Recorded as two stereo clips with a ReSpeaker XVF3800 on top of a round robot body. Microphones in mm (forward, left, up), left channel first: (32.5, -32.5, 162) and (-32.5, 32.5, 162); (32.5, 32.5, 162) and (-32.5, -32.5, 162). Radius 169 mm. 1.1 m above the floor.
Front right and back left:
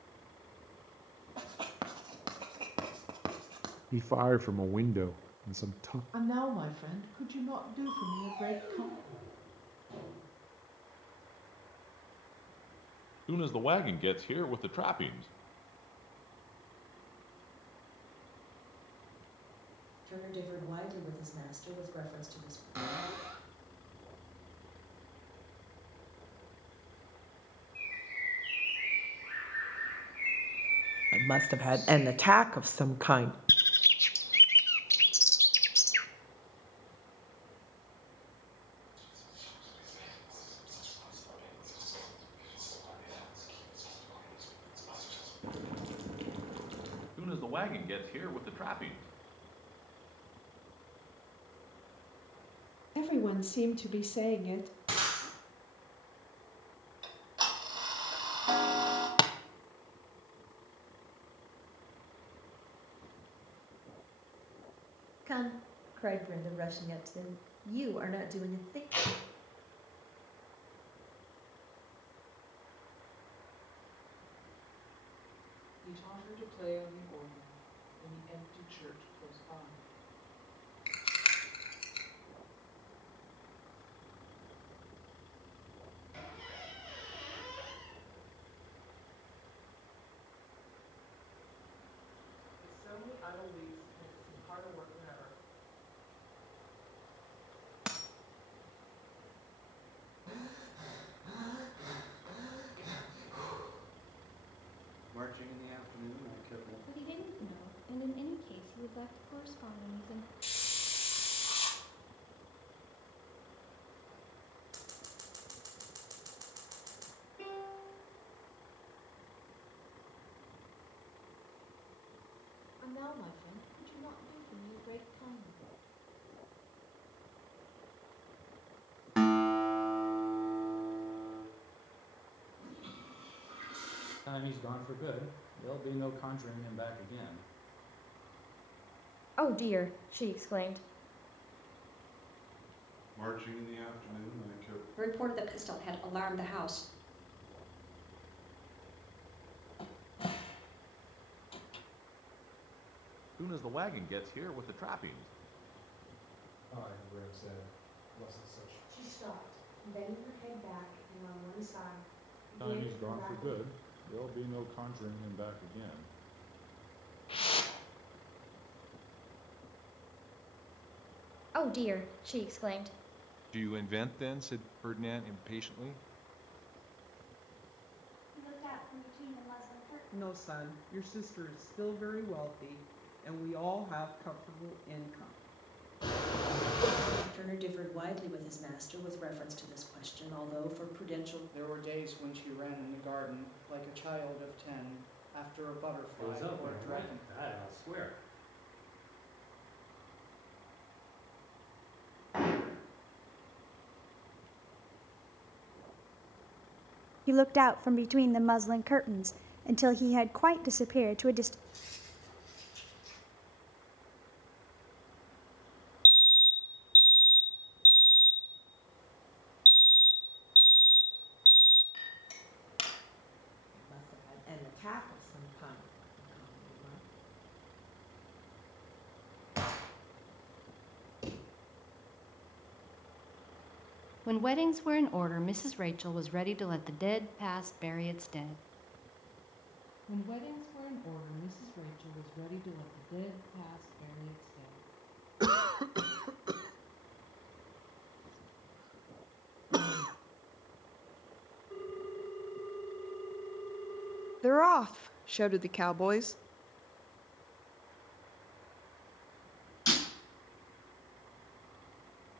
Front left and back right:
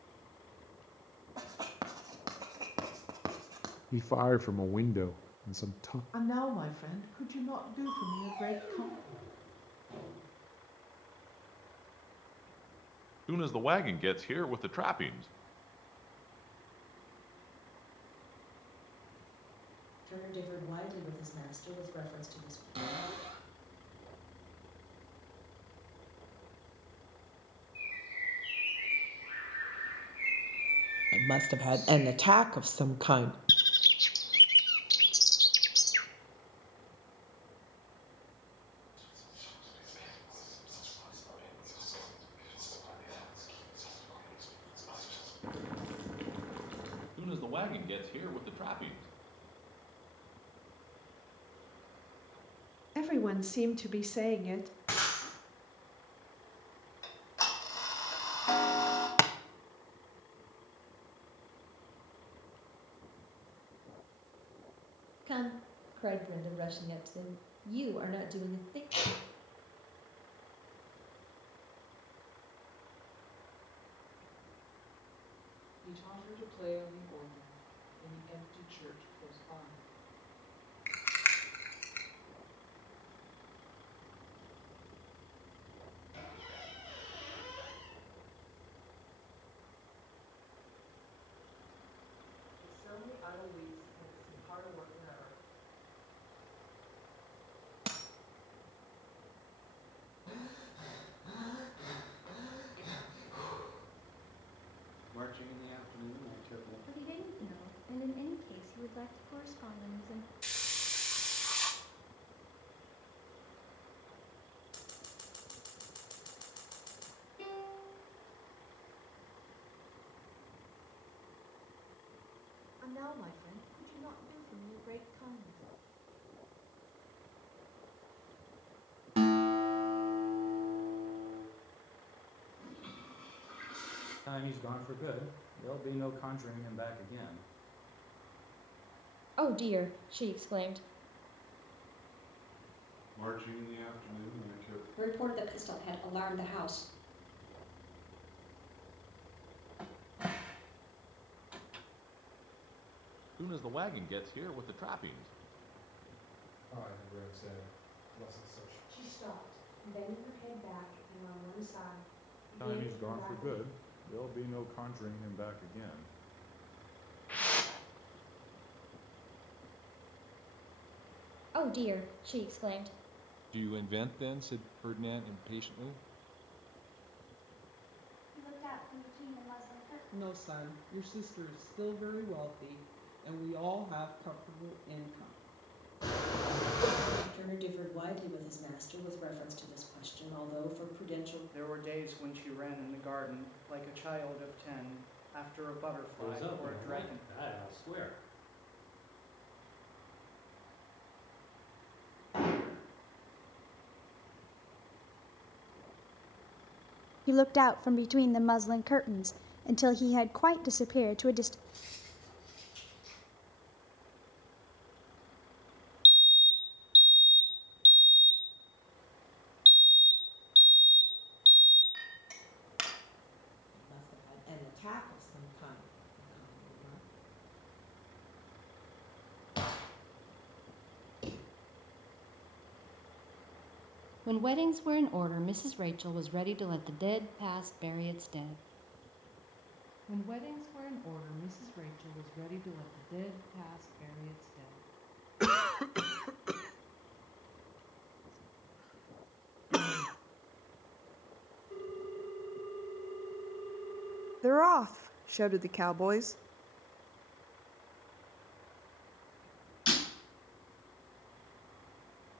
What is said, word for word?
He fired from a window in some tunnel. And now, my friend, could you not do for me a great comfort? Soon as the wagon gets here with the trappings. Turner differed widely with his master with reference to this point. I must have had an attack of some kind. Soon as the wagon gets here with the trappings. Everyone seemed to be saying it. Come, cried Brenda, rushing up to them. You are not doing a thing. He taught her to play on the organ in the empty church close by. It's so many idle weeks and it's as hard a work than ever. Marching in the afternoon, my careful. But he didn't know, and in any case he would like to correspond when he was in... And now, my friend, could you not do for me a great kindness? Time he's gone for good. There'll be no conjuring him back again. Oh dear, she exclaimed. Marching in the afternoon, I took... The report of the pistol had alarmed the house. Soon as the wagon gets here with the trappings. Oh, I never have said wasn't such... She stopped, and bending her head back and on one side... Time he's gone for good. There'll be no conjuring him back again. Oh dear, she exclaimed. Do you invent then? Said Ferdinand impatiently. He looked out from between the muslin curtains. No, son, your sister is still very wealthy, and we all have comfortable income. Turner differed widely with his master with reference to this question, although for prudential... There were days when she ran in the garden like a child of ten after a butterfly or a dragon. Like that, I'll swear. He looked out from between the muslin curtains until he had quite disappeared to a distant... I must have had an attack of some kind, the Colonel remarked. When weddings were in order, Missus Rachel was ready to let the dead past bury its dead. When weddings were in order, Missus Rachel was ready to let the dead past bury its dead. They're off, shouted the cowboys.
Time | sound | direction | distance
1.4 | writing | 175° left | 0.8 m
3.9 | a man speaking | 90° left | 0.5 m
6.1 | a woman speaking | 100° left | 1.9 m
7.8 | crushing | 145° left | 4 m
13.3 | a man speaking | 45° right | 0.8 m
20.1 | a woman speaking | 90° left | 3.5 m
22.8 | a cupboard door | 160° right | 3.5 m
27.8 | a bird | 30° left | 4 m
31.1 | a woman speaking | 155° right | 0.8 m
33.5 | a bird | 10° left | 0.6 m
39.0 | whispering | 120° left | 5.5 m
45.4 | boiling | 150° left | 0.6 m
47.2 | a man speaking | 155° right | 1.7 m
53.0 | a woman speaking | 40° right | 1.8 m
54.9 | breaking glass | 115° left | 4 m
57.0 | ticking | 100° left | 2.5 m
59.2 | tapping | 15° right | 0.9 m
65.3 | a woman speaking | 165° right | 2 m
68.9 | tape being pulled | 25° left | 1.3 m
75.8 | a woman speaking | 30° left | 9 m
80.9 | a rattle | 25° right | 1.5 m
86.1 | a squeak | 35° left | 5.5 m
92.6 | a woman speaking | 25° left | 9 m
97.9 | a dropped coin | 145° right | 0.5 m
100.3 | breathing | 85° left | 4.5 m
105.1 | a man speaking | 85° left | 3 m
106.9 | a woman speaking | 10° right | 2 m
110.4 | a hiss | 40° right | 1.7 m
114.7 | scissors | 85° left | 3 m
117.4 | a piano | 20° left | 8.5 m
122.8 | a woman speaking | 75° right | 1.7 m
129.2 | a guitar | 140° right | 0.9 m
132.5 | a toilet flushing | 125° left | 2.5 m
134.3 | a man speaking | 5° right | 1.7 m
139.4 | a woman speaking | 110° right | 1.0 m
143.2 | a man speaking | 40° left | 7 m
145.0 | a woman speaking | 50° left | 3.5 m
149.8 | a cupboard door | 60° right | 1.1 m
153.4 | a man speaking | 175° right | 0.7 m
156.7 | a man speaking | 15° right | 8 m
158.9 | a woman speaking | 80° left | 5.5 m
162.6 | a man speaking | 105° left | 1.1 m
167.3 | a whoosh | 30° right | 1.3 m
171.5 | a woman speaking | 140° right | 1.6 m
173.5 | a man speaking | 145° right | 0.6 m
178.3 | a woman speaking | 10° right | 8.5 m
180.1 | a woman speaking | 120° right | 1.1 m
186.0 | breathing | 5° right | 1.1 m
187.3 | a woman speaking | 45° left | 3 m
191.5 | a man speaking | 155° left | 2.5 m
196.2 | a man speaking | 80° left | 4 m
202.3 | hammering | 55° left | 4.5 m
207.3 | a woman speaking | 80° left | 0.5 m
211.7 | keys jangling | 10° left | 7.5 m
216.1 | a fire alarm | 85° right | 1.2 m
221.9 | a clink | 55° right | 1.5 m
223.7 | a woman speaking | 25° left | 1.9 m
229.6 | a gunshot | 80° left | 2.5 m
231.2 | a drawer | 175° right | 0.6 m
234.3 | a woman speaking | 125° right | 0.9 m
240.1 | a woman speaking | 45° right | 1.3 m
245.4 | a cough | 145° left | 0.8 m
251.7 | a ringtone | 30° left | 9 m
254.4 | a woman speaking | 115° right | 0.5 m
259.9 | breaking glass | 10° left | 8.5 m